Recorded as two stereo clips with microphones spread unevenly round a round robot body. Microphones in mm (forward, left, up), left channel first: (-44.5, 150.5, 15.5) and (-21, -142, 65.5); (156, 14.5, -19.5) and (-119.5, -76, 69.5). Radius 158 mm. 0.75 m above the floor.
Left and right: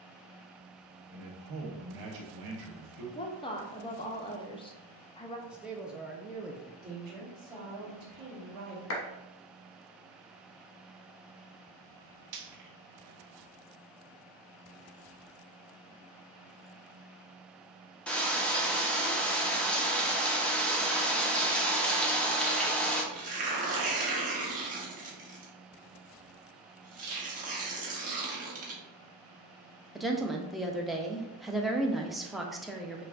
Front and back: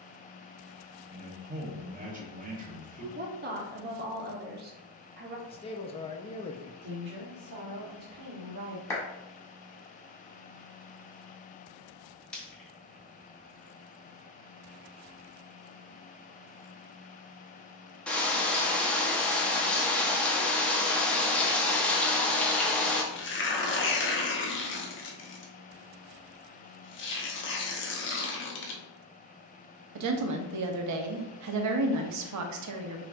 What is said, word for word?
What thought above all others? Rock stables are nearly danger, sorrow, and pain alike. A gentleman, the other day, had a very nice fox terrier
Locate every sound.
1.1 s a man speaking: 95° right, 1.3 m
3.1 s a woman speaking: 135° left, 0.6 m
5.5 s a man speaking: 15° left, 0.5 m
6.8 s a woman speaking: 145° right, 2.0 m
8.9 s a clap: 80° left, 1.0 m
12.3 s frying: 80° right, 0.6 m
18.1 s frying: 40° left, 0.6 m
23.1 s tearing paper: 20° right, 0.9 m
29.9 s a woman speaking: 175° left, 0.6 m